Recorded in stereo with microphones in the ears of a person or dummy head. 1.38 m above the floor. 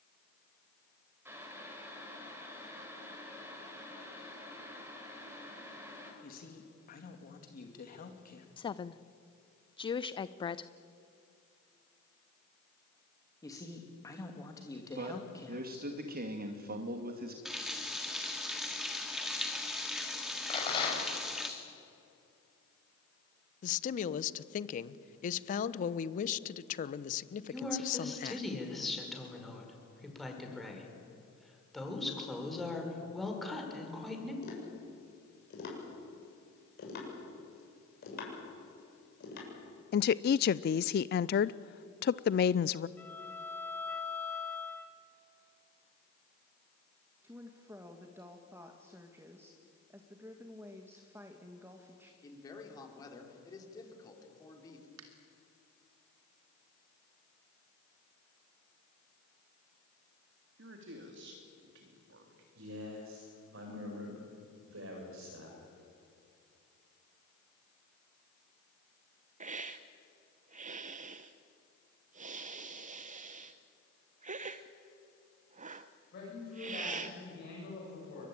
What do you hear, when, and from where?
1.2 s boiling: 15° right (ahead or behind), 5 m
6.2 s a man speaking: 45° left (ahead or behind), 2.5 m
8.6 s a woman speaking: 25° left (ahead or behind), 0.6 m
13.4 s a man speaking: 15° left (ahead or behind), 2.5 m
14.9 s a man speaking: 45° right (ahead or behind), 2 m
17.4 s a running tap: centre (ahead or behind), 1.7 m
20.5 s a rattle: 30° left (ahead or behind), 5 m
23.6 s a man speaking: 45° left (ahead or behind), 0.9 m
27.5 s a woman speaking: centre (ahead or behind), 5.5 m
34.4 s tapping: 60° left (ahead or behind), 7 m
39.9 s a woman speaking: 45° left (ahead or behind), 0.6 m
43.0 s a violin: 10° left (ahead or behind), 1.0 m
47.2 s a woman speaking: 15° right (ahead or behind), 1.8 m
52.2 s a man speaking: 20° left (ahead or behind), 4.5 m
55.0 s a finger snap: 75° right (ahead or behind), 1.9 m
60.6 s a man speaking: 60° right (ahead or behind), 3.5 m
62.5 s a man speaking: 65° right (ahead or behind), 6.5 m
69.4 s a hiss: 35° right (ahead or behind), 0.8 m
76.1 s a man speaking: 55° left (ahead or behind), 8 m